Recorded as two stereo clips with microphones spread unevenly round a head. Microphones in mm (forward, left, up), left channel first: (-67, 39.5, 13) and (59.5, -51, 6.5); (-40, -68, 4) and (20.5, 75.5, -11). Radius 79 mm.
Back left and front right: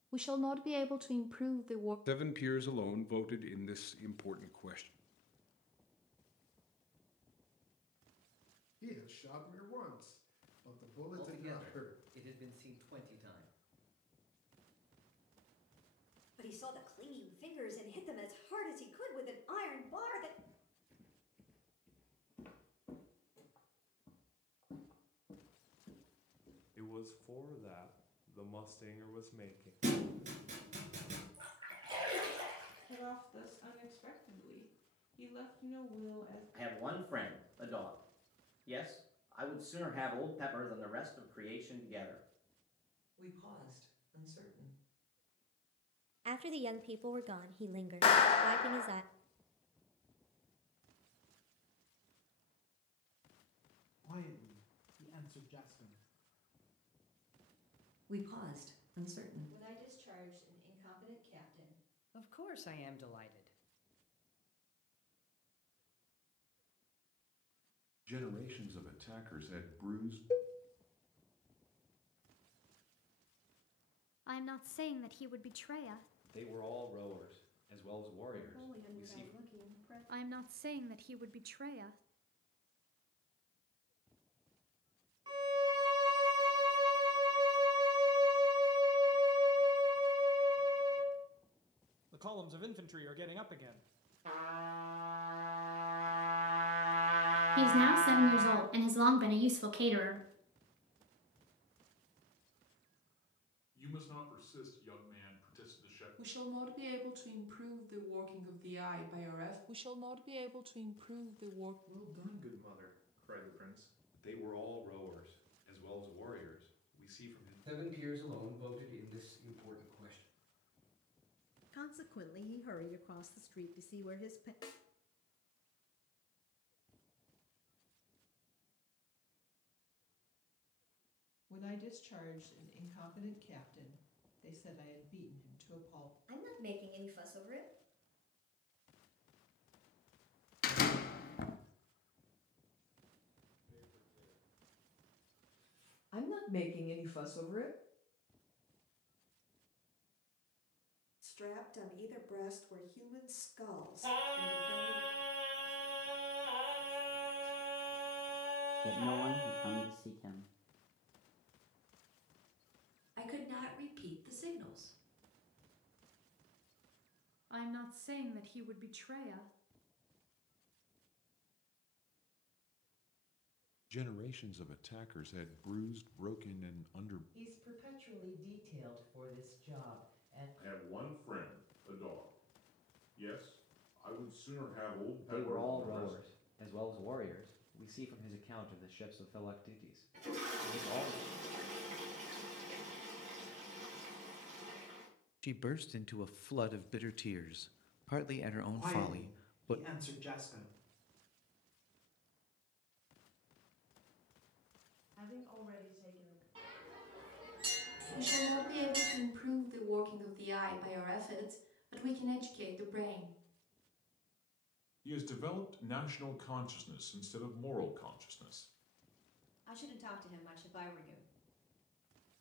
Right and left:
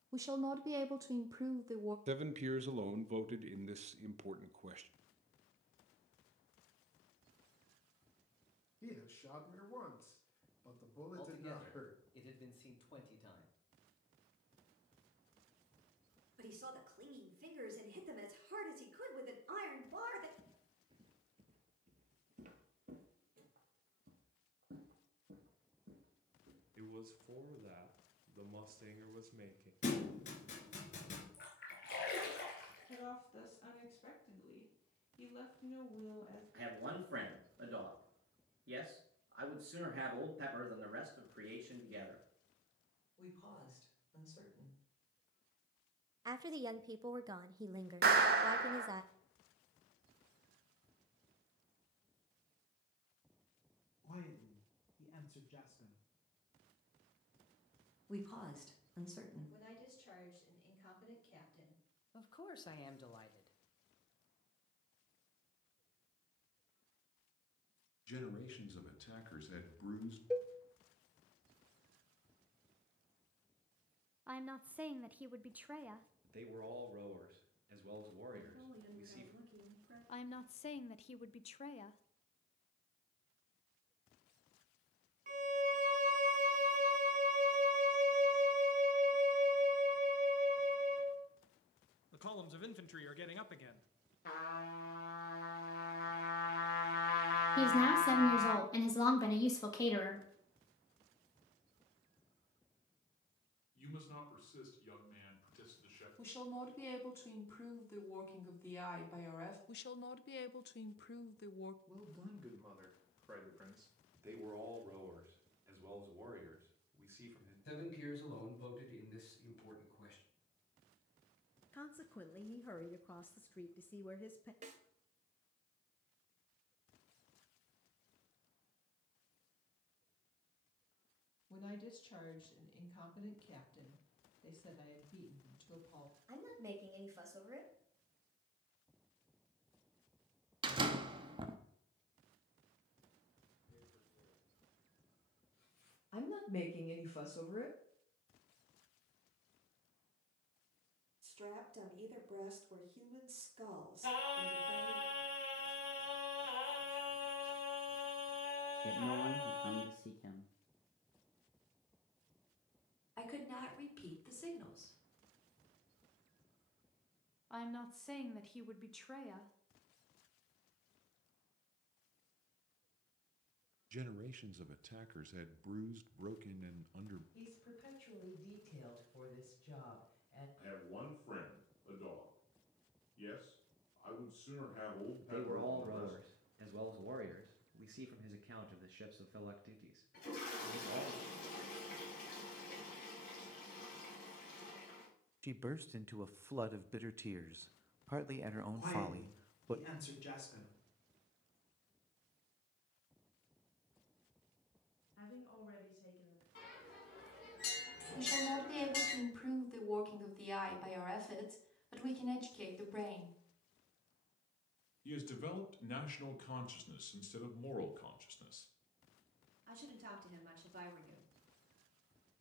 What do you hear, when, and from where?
0.1 s a woman speaking: 40° left, 0.6 m
2.1 s a man speaking: 115° left, 0.7 m
8.8 s a man speaking: 175° left, 2.5 m
11.2 s a man speaking: 55° right, 2.5 m
16.4 s a woman speaking: 95° left, 3 m
20.4 s footsteps: 5° left, 1.3 m; by 26.6 s 90° left, 3.5 m
26.8 s a man speaking: 70° left, 1.1 m
29.8 s a thud: 75° right, 3 m
31.3 s a splash: 95° right, 4 m
32.9 s a woman speaking: 165° right, 2.5 m
36.5 s a man speaking: 50° left, 1.9 m
43.2 s a woman speaking: 60° right, 6 m
46.2 s a woman speaking: 5° left, 0.6 m
48.0 s a clap: 90° left, 1.4 m
54.0 s a man speaking: 160° right, 1.2 m
58.1 s a woman speaking: 25° right, 1.4 m
59.5 s a woman speaking: 80° right, 5.5 m
62.1 s a man speaking: 175° right, 1.1 m
68.1 s a man speaking: 115° right, 1.9 m
70.3 s a cowbell: 160° left, 0.6 m
74.3 s a woman speaking: 150° left, 0.5 m
76.2 s a man speaking: 90° left, 2 m
78.3 s a woman speaking: 65° left, 2.5 m
80.1 s a woman speaking: 60° right, 0.5 m
85.3 s a violin: 30° left, 1.2 m
92.1 s a man speaking: 100° right, 0.9 m
94.2 s a trumpet: 80° right, 2.0 m
97.6 s a woman speaking: 45° right, 2 m
103.8 s a man speaking: 145° right, 4 m
106.2 s a woman speaking: 40° right, 3 m
109.7 s a woman speaking: 90° right, 0.8 m
111.9 s a man speaking: 20° right, 1.9 m
114.1 s a man speaking: 140° left, 3 m
117.7 s a man speaking: 95° right, 6.5 m
121.7 s a woman speaking: 170° left, 0.8 m
124.6 s a snare drum: 95° left, 1.3 m
131.5 s a woman speaking: 175° right, 2 m
136.3 s a woman speaking: 5° right, 2.5 m
140.6 s a door slam: 125° left, 1.0 m
143.7 s tearing paper: 80° right, 5 m
146.1 s a woman speaking: 165° right, 1.5 m
151.2 s a woman speaking: 120° left, 2.5 m
154.0 s singing: 100° right, 6.5 m
158.8 s a man speaking: 145° right, 0.9 m
163.2 s a woman speaking: 35° right, 3.5 m
167.5 s a woman speaking: 25° right, 1.6 m
173.9 s a man speaking: 95° left, 0.7 m
177.3 s a woman speaking: 85° right, 6.5 m
180.6 s a man speaking: 155° right, 3 m
185.2 s a man speaking: 80° left, 1.0 m
190.1 s a toilet flushing: 80° right, 6 m
195.4 s a man speaking: 135° left, 0.5 m
198.8 s a man speaking: 135° right, 4 m
205.2 s a woman speaking: 120° right, 2 m
206.6 s a bell: 90° right, 6 m
208.2 s a woman speaking: 30° right, 3.5 m
215.1 s a man speaking: 150° right, 1.8 m
219.7 s a woman speaking: 100° left, 3 m